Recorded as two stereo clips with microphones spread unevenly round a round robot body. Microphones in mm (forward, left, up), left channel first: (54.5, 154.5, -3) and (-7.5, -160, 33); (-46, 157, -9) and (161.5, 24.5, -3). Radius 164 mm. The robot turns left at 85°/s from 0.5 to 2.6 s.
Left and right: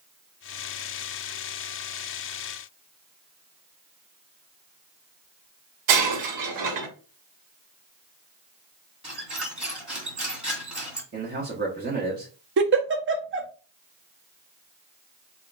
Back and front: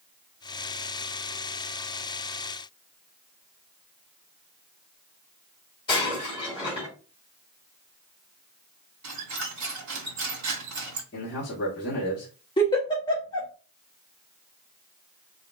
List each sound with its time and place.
5.9 s breaking glass: 135° right, 1.3 m
9.0 s a squeak: 15° right, 1.7 m
11.1 s a man speaking: 165° right, 0.8 m
12.6 s a giggle: 150° right, 0.9 m